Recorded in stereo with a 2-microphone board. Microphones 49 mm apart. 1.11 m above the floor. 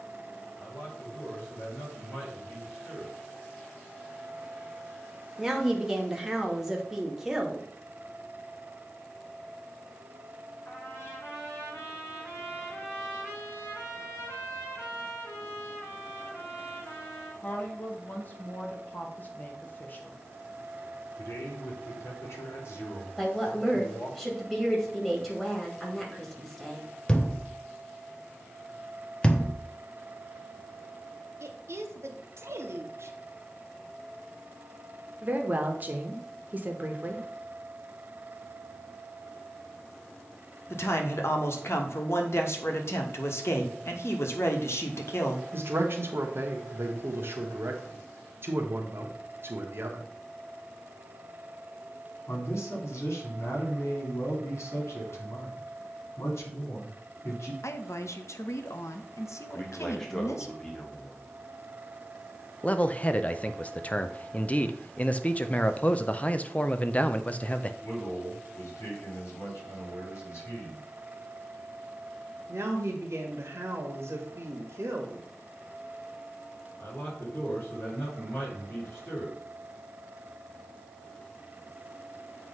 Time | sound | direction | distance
0.6 | a man speaking | 55° left (ahead or behind) | 3.5 m
5.4 | a woman speaking | 10° right (ahead or behind) | 1.4 m
10.7 | a trumpet | 60° left (ahead or behind) | 3.5 m
17.4 | a woman speaking | 40° left (ahead or behind) | 1.2 m
21.2 | a man speaking | 60° left (ahead or behind) | 2.5 m
23.2 | a woman speaking | 10° left (ahead or behind) | 2.5 m
27.1 | a thud | 20° left (ahead or behind) | 0.7 m
31.4 | a woman speaking | 65° right (ahead or behind) | 1.0 m
35.2 | a woman speaking | 35° right (ahead or behind) | 1.2 m
40.7 | a man speaking | 60° left (ahead or behind) | 1.2 m
45.5 | a man speaking | 55° right (ahead or behind) | 1.3 m
52.3 | a man speaking | 65° left (ahead or behind) | 3 m
57.6 | a woman speaking | 80° left | 0.8 m
59.5 | a man speaking | 10° left (ahead or behind) | 1.7 m
62.6 | a man speaking | 30° left (ahead or behind) | 0.5 m
67.8 | a man speaking | 60° left (ahead or behind) | 3 m
72.5 | a woman speaking | 60° right (ahead or behind) | 1.5 m
76.8 | a man speaking | 60° left (ahead or behind) | 4 m